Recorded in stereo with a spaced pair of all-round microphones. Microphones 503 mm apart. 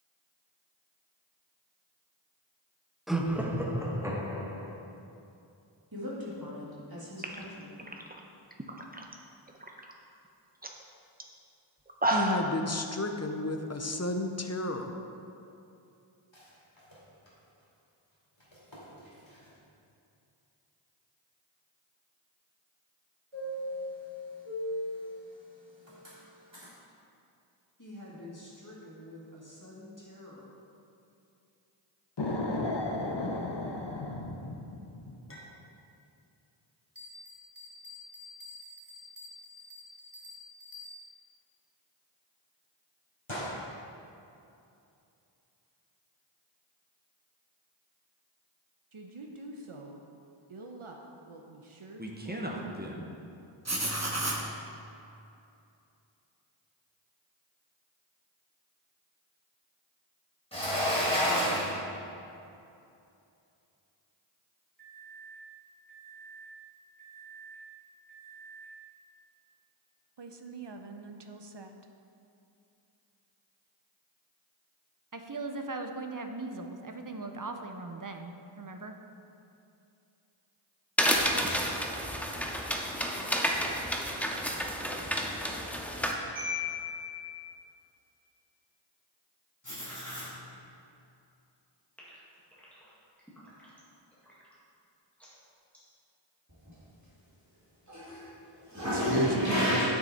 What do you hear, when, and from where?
3.1 s laughter: centre (ahead or behind), 0.6 m; by 4.7 s 5° right (ahead or behind), 2 m
5.9 s a woman speaking: 45° right (ahead or behind), 2 m
7.2 s a gasp: 20° right (ahead or behind), 0.5 m
12.1 s a woman speaking: 30° left (ahead or behind), 0.5 m
16.3 s a rattle: 60° left (ahead or behind), 2 m
23.3 s a chime: 60° right (ahead or behind), 2.5 m
27.8 s a woman speaking: 35° left (ahead or behind), 1.9 m
32.2 s an explosion: 55° left (ahead or behind), 0.7 m
35.3 s a clink: 25° left (ahead or behind), 1.0 m
37.0 s a bell: 30° right (ahead or behind), 1.7 m
43.3 s a gunshot: 65° left (ahead or behind), 1.9 m
48.9 s a woman speaking: 70° right (ahead or behind), 0.7 m
52.0 s a man speaking: 20° right (ahead or behind), 0.8 m
53.6 s writing: 30° right (ahead or behind), 0.9 m
60.5 s a sliding door: 10° left (ahead or behind), 2 m
64.8 s a microwave: 20° right (ahead or behind), 1.3 m
70.2 s a woman speaking: 55° right (ahead or behind), 0.6 m
75.1 s a woman speaking: 40° right (ahead or behind), 0.5 m
81.0 s a crack: 5° left (ahead or behind), 0.6 m
86.3 s a chime: 35° right (ahead or behind), 3 m
89.6 s writing: 35° left (ahead or behind), 2.0 m
92.0 s a gasp: centre (ahead or behind), 1.9 m
96.5 s a toilet flushing: 35° right (ahead or behind), 2.5 m
98.8 s a man speaking: 55° right (ahead or behind), 0.9 m